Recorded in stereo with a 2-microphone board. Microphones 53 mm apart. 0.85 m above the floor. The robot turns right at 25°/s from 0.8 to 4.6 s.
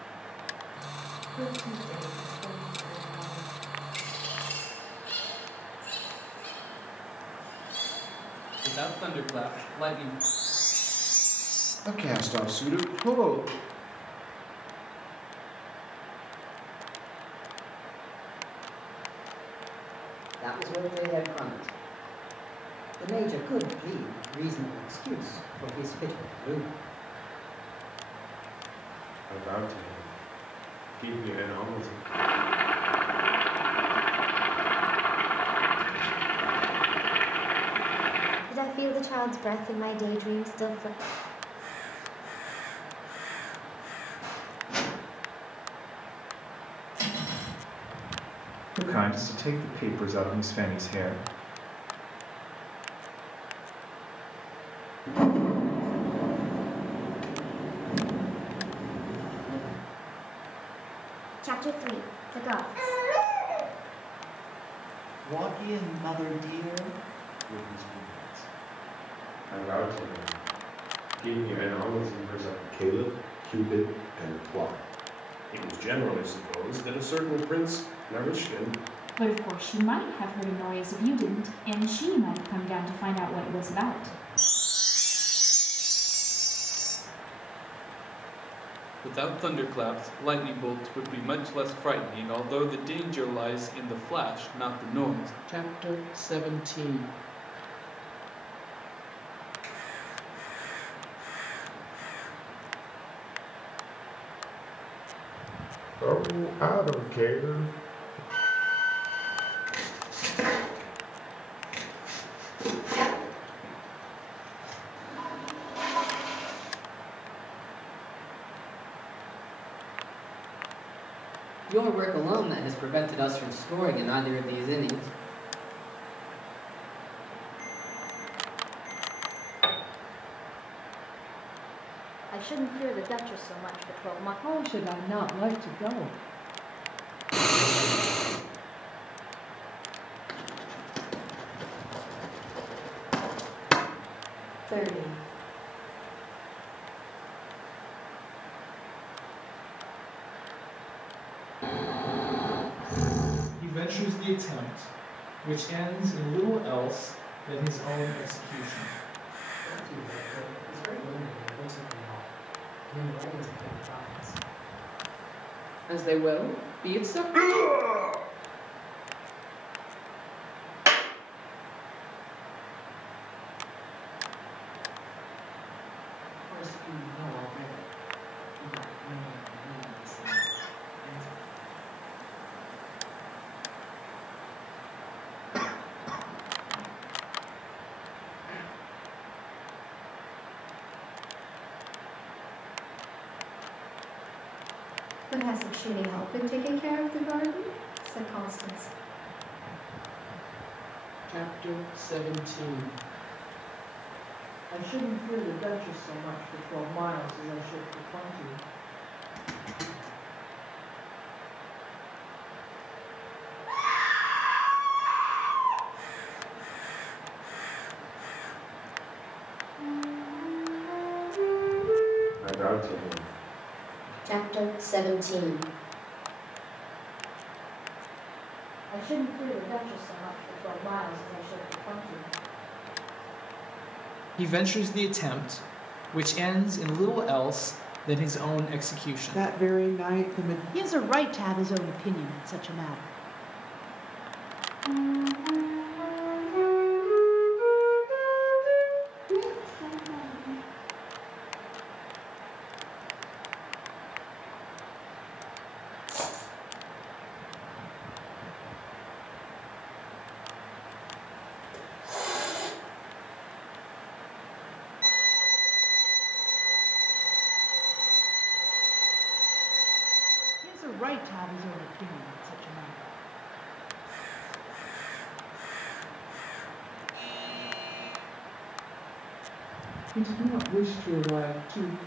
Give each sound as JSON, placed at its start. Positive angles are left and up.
{"t": 1.4, "sound": "a woman speaking", "azimuth_deg": -165, "distance_m": 1.3}
{"t": 3.9, "sound": "a bird", "side_deg": 15, "distance_m": 0.8}
{"t": 8.6, "sound": "a man speaking", "side_deg": -15, "distance_m": 1.7}
{"t": 10.2, "sound": "a chime", "side_deg": 25, "distance_m": 0.5}
{"t": 11.8, "sound": "a man speaking", "side_deg": -15, "distance_m": 0.8}
{"t": 13.5, "sound": "tapping", "side_deg": -75, "distance_m": 4.0}
{"t": 20.4, "sound": "a man speaking", "side_deg": -70, "distance_m": 1.9}
{"t": 23.0, "sound": "a man speaking", "side_deg": -55, "distance_m": 1.7}
{"t": 29.3, "sound": "a man speaking", "side_deg": -55, "distance_m": 1.5}
{"t": 32.0, "sound": "boiling", "side_deg": 30, "distance_m": 0.6}
{"t": 38.5, "sound": "a woman speaking", "side_deg": 55, "distance_m": 0.6}
{"t": 41.0, "sound": "a gunshot", "side_deg": -70, "distance_m": 1.5}
{"t": 44.7, "sound": "a whoosh", "side_deg": 5, "distance_m": 1.4}
{"t": 47.0, "sound": "cutlery clinking", "side_deg": -75, "distance_m": 3.0}
{"t": 48.8, "sound": "a man speaking", "side_deg": -60, "distance_m": 1.2}
{"t": 55.1, "sound": "a door slam", "side_deg": 15, "distance_m": 1.2}
{"t": 61.4, "sound": "a woman speaking", "side_deg": -30, "distance_m": 1.5}
{"t": 62.8, "sound": "a baby crying", "side_deg": -35, "distance_m": 3.0}
{"t": 65.2, "sound": "a man speaking", "side_deg": -50, "distance_m": 1.3}
{"t": 69.5, "sound": "a man speaking", "side_deg": -80, "distance_m": 3.5}
{"t": 72.6, "sound": "a man speaking", "side_deg": -25, "distance_m": 2.5}
{"t": 75.5, "sound": "a man speaking", "side_deg": -55, "distance_m": 1.8}
{"t": 79.2, "sound": "a woman speaking", "side_deg": 30, "distance_m": 1.3}
{"t": 84.4, "sound": "a chime", "side_deg": 10, "distance_m": 0.8}
{"t": 89.0, "sound": "a man speaking", "side_deg": 0, "distance_m": 0.9}
{"t": 95.5, "sound": "a woman speaking", "side_deg": -20, "distance_m": 0.8}
{"t": 99.6, "sound": "a finger snap", "side_deg": -55, "distance_m": 2.0}
{"t": 106.0, "sound": "a man speaking", "side_deg": 55, "distance_m": 0.6}
{"t": 108.3, "sound": "a flute", "side_deg": 15, "distance_m": 1.2}
{"t": 109.7, "sound": "chopping", "side_deg": -30, "distance_m": 1.0}
{"t": 115.0, "sound": "a toilet flushing", "side_deg": -5, "distance_m": 0.7}
{"t": 121.7, "sound": "a man speaking", "side_deg": -55, "distance_m": 1.6}
{"t": 127.6, "sound": "a ringtone", "side_deg": -55, "distance_m": 2.5}
{"t": 129.6, "sound": "a piano", "side_deg": 30, "distance_m": 0.7}
{"t": 132.3, "sound": "a woman speaking", "side_deg": 20, "distance_m": 0.7}
{"t": 134.4, "sound": "a woman speaking", "side_deg": 20, "distance_m": 0.6}
{"t": 137.3, "sound": "snoring", "side_deg": 5, "distance_m": 0.5}
{"t": 140.3, "sound": "writing", "side_deg": 10, "distance_m": 0.9}
{"t": 144.7, "sound": "a woman speaking", "side_deg": -70, "distance_m": 1.8}
{"t": 151.6, "sound": "snoring", "side_deg": 35, "distance_m": 0.5}
{"t": 153.6, "sound": "a man speaking", "side_deg": -40, "distance_m": 3.5}
{"t": 159.6, "sound": "a man speaking", "side_deg": -60, "distance_m": 2.5}
{"t": 165.9, "sound": "a woman speaking", "side_deg": -45, "distance_m": 1.6}
{"t": 167.3, "sound": "a scream", "side_deg": -25, "distance_m": 0.9}
{"t": 170.9, "sound": "a clap", "side_deg": -65, "distance_m": 1.2}
{"t": 176.5, "sound": "a woman speaking", "side_deg": -70, "distance_m": 2.0}
{"t": 180.2, "sound": "a squeak", "side_deg": 65, "distance_m": 0.6}
{"t": 185.5, "sound": "a cough", "side_deg": -15, "distance_m": 0.8}
{"t": 188.5, "sound": "whispering", "side_deg": 25, "distance_m": 0.7}
{"t": 195.3, "sound": "a woman speaking", "side_deg": -40, "distance_m": 2.0}
{"t": 201.3, "sound": "a woman speaking", "side_deg": -40, "distance_m": 3.5}
{"t": 204.7, "sound": "a woman speaking", "side_deg": -60, "distance_m": 2.0}
{"t": 209.4, "sound": "a zipper", "side_deg": -10, "distance_m": 1.0}
{"t": 213.7, "sound": "a scream", "side_deg": -40, "distance_m": 3.5}
{"t": 219.8, "sound": "a flute", "side_deg": -60, "distance_m": 2.0}
{"t": 222.4, "sound": "a man speaking", "side_deg": -70, "distance_m": 3.5}
{"t": 224.2, "sound": "a woman speaking", "side_deg": -55, "distance_m": 3.5}
{"t": 228.9, "sound": "a woman speaking", "side_deg": -70, "distance_m": 1.8}
{"t": 234.4, "sound": "a man speaking", "side_deg": 15, "distance_m": 0.6}
{"t": 239.3, "sound": "a woman speaking", "side_deg": 0, "distance_m": 0.9}
{"t": 240.7, "sound": "a woman speaking", "side_deg": 5, "distance_m": 0.6}
{"t": 244.8, "sound": "a flute", "side_deg": -35, "distance_m": 2.0}
{"t": 249.3, "sound": "a child speaking", "side_deg": -50, "distance_m": 1.3}
{"t": 256.1, "sound": "a dropped coin", "side_deg": -45, "distance_m": 2.5}
{"t": 261.6, "sound": "a hiss", "side_deg": -20, "distance_m": 1.2}
{"t": 265.0, "sound": "a violin", "side_deg": 40, "distance_m": 1.3}
{"t": 270.6, "sound": "a woman speaking", "side_deg": -40, "distance_m": 0.6}
{"t": 277.1, "sound": "a buzzer", "side_deg": -75, "distance_m": 3.0}
{"t": 280.1, "sound": "a woman speaking", "side_deg": -45, "distance_m": 1.3}